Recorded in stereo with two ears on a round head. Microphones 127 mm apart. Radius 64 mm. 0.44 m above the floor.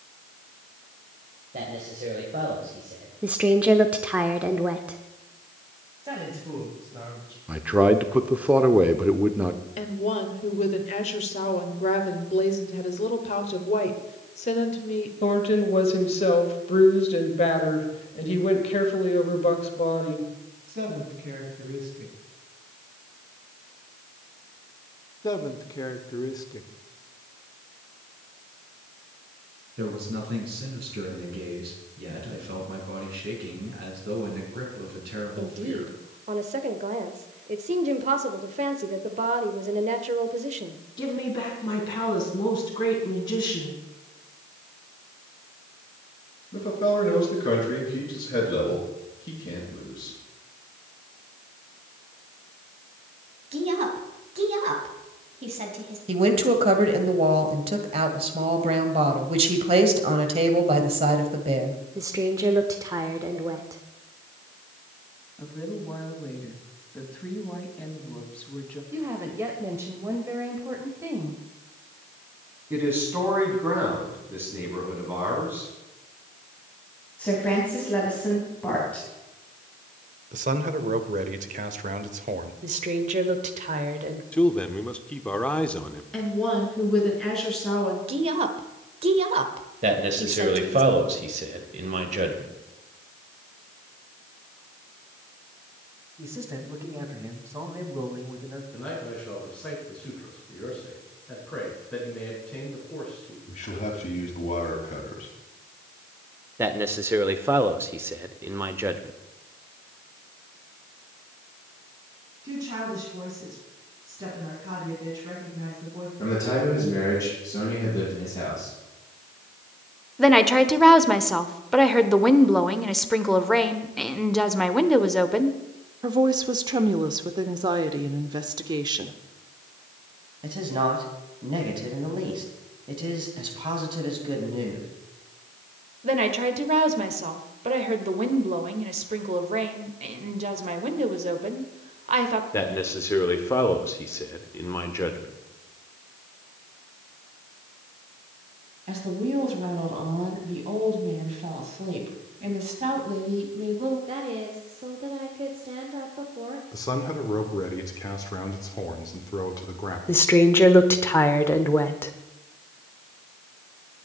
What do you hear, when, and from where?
1.5 s a man speaking: 60° right (ahead or behind), 2.5 m
3.2 s a woman speaking: 10° right (ahead or behind), 0.8 m
6.0 s a man speaking: 25° right (ahead or behind), 2.5 m
7.5 s a man speaking: 10° right (ahead or behind), 0.8 m
9.8 s a woman speaking: 50° left (ahead or behind), 1.5 m
15.2 s a woman speaking: 45° left (ahead or behind), 2 m
20.7 s a man speaking: 70° right (ahead or behind), 4.5 m
25.2 s a man speaking: 25° left (ahead or behind), 1.1 m
29.8 s a man speaking: 75° right (ahead or behind), 5.5 m
35.4 s a woman speaking: 50° right (ahead or behind), 1.3 m
41.0 s a woman speaking: 30° left (ahead or behind), 4.5 m
46.5 s a man speaking: 30° left (ahead or behind), 6.5 m
53.5 s a woman speaking: 45° right (ahead or behind), 3 m
56.1 s a woman speaking: 40° right (ahead or behind), 1.9 m
62.0 s a woman speaking: 20° right (ahead or behind), 1.0 m
65.4 s a woman speaking: 10° left (ahead or behind), 2.5 m
68.9 s a woman speaking: 20° right (ahead or behind), 1.5 m
72.7 s a man speaking: 15° right (ahead or behind), 4.5 m
77.2 s a woman speaking: 10° left (ahead or behind), 4 m
80.3 s a man speaking: 55° right (ahead or behind), 1.2 m
82.6 s a woman speaking: 55° right (ahead or behind), 1.6 m
84.3 s a man speaking: 10° left (ahead or behind), 0.9 m
86.1 s a woman speaking: 5° left (ahead or behind), 5.5 m
88.1 s a woman speaking: 40° right (ahead or behind), 1.3 m
89.8 s a man speaking: 50° right (ahead or behind), 1.8 m
96.2 s a man speaking: 20° right (ahead or behind), 2.5 m
98.7 s a man speaking: 10° left (ahead or behind), 6 m
103.5 s a man speaking: 50° left (ahead or behind), 2 m
106.6 s a man speaking: 15° right (ahead or behind), 0.9 m
112.4 s a woman speaking: 25° right (ahead or behind), 8 m
116.2 s a man speaking: 25° left (ahead or behind), 8.5 m
120.2 s a woman speaking: centre (ahead or behind), 1.1 m
126.0 s a woman speaking: 30° right (ahead or behind), 0.9 m
130.4 s a man speaking: 35° right (ahead or behind), 3 m
136.0 s a woman speaking: 50° right (ahead or behind), 1.5 m
142.5 s a man speaking: 20° left (ahead or behind), 1.3 m
148.9 s a woman speaking: 50° right (ahead or behind), 3.5 m
154.1 s a woman speaking: 40° right (ahead or behind), 1.5 m
156.7 s a man speaking: 25° left (ahead or behind), 1.4 m
160.1 s a woman speaking: 15° left (ahead or behind), 1.0 m